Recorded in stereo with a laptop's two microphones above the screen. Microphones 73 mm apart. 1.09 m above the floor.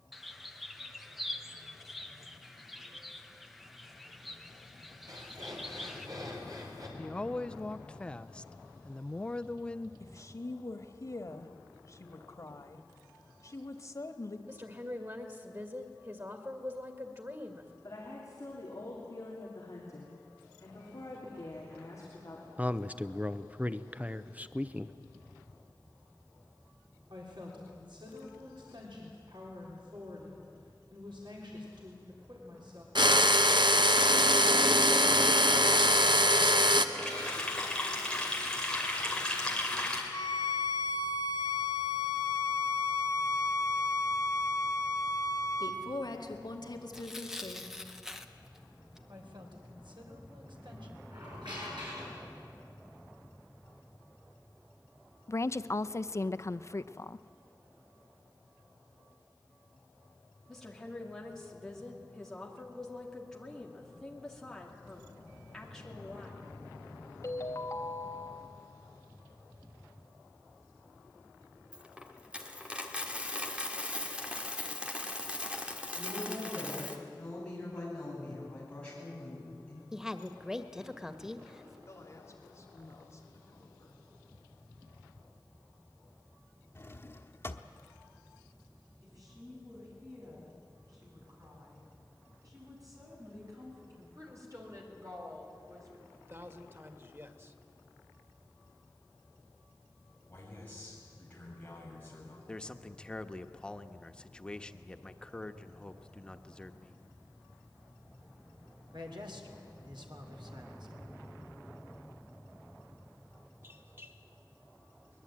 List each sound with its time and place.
0.1 s a bird: centre (ahead or behind), 0.9 m
5.1 s breathing: 55° right (ahead or behind), 3.5 m
7.0 s a woman speaking: 15° left (ahead or behind), 0.6 m
10.0 s a woman speaking: 50° left (ahead or behind), 1.4 m
14.5 s a woman speaking: 40° right (ahead or behind), 2 m
17.8 s a woman speaking: 45° left (ahead or behind), 3 m
22.6 s a man speaking: 20° right (ahead or behind), 0.7 m
27.1 s a woman speaking: 80° right, 3.5 m
33.0 s a drill: 70° right (ahead or behind), 0.9 m
37.0 s a running tap: 10° left (ahead or behind), 2.5 m
40.1 s a violin: 65° left (ahead or behind), 1.6 m
45.6 s a woman speaking: 65° left (ahead or behind), 2 m
46.9 s tearing paper: 5° right (ahead or behind), 0.9 m
49.1 s a woman speaking: 85° right, 4 m
51.1 s a squeak: 70° right (ahead or behind), 8 m
55.3 s a woman speaking: 40° left (ahead or behind), 0.7 m
60.5 s a woman speaking: 5° left (ahead or behind), 2.5 m
67.2 s a ringtone: 40° left (ahead or behind), 1.0 m
71.7 s a dropped coin: 15° right (ahead or behind), 1.5 m
76.0 s a woman speaking: 15° left (ahead or behind), 8 m
79.9 s a woman speaking: 5° right (ahead or behind), 1.4 m
81.9 s a man speaking: 35° left (ahead or behind), 3 m
86.8 s a drawer: 30° left (ahead or behind), 1.1 m
89.0 s a woman speaking: 50° right (ahead or behind), 7.5 m
94.2 s a woman speaking: 45° right (ahead or behind), 4.5 m
96.1 s a man speaking: 30° right (ahead or behind), 1.7 m
100.3 s a man speaking: 20° left (ahead or behind), 5.5 m
102.5 s a man speaking: 10° left (ahead or behind), 1.1 m
108.9 s a man speaking: 80° right, 3 m
113.6 s a squeak: 30° right (ahead or behind), 1.1 m